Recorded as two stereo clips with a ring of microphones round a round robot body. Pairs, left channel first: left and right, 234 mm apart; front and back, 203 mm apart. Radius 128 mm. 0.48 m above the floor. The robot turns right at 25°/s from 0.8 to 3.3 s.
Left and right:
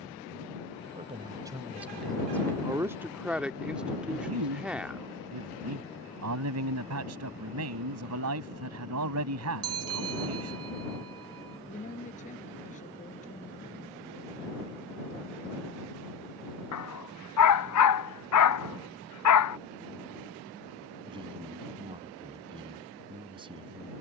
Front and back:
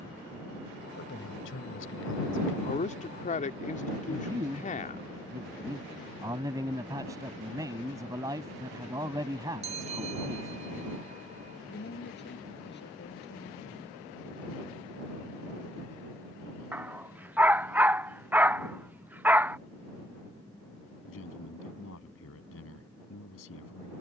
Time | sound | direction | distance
1.0 | a man speaking | 30° right | ?
2.6 | a man speaking | 25° right | ?
4.1 | a man speaking | 105° right | ?
9.6 | a bell | 115° right | ?
11.7 | a woman speaking | 30° left | ?
16.7 | a dog barking | 100° left | ?
21.1 | a man speaking | 20° right | ?